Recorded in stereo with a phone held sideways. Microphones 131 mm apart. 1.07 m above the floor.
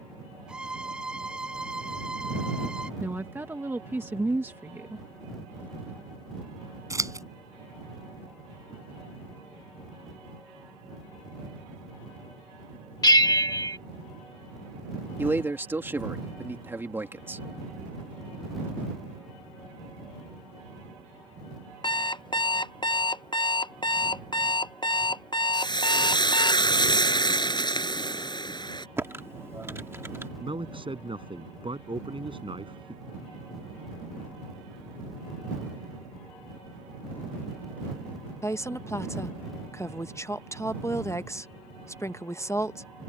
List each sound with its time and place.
0.5 s a violin: 5° right (ahead or behind)
3.0 s a woman speaking: 15° right (ahead or behind)
6.9 s scissors: 25° right (ahead or behind)
13.0 s a bell: 30° left (ahead or behind)
15.2 s a man speaking: 15° right (ahead or behind)
21.8 s an alarm clock: 35° left (ahead or behind)
25.5 s frying: 35° left (ahead or behind)
29.0 s typing on a keyboard: 20° right (ahead or behind)
30.4 s a man speaking: 40° right (ahead or behind)
38.4 s a woman speaking: 20° left (ahead or behind)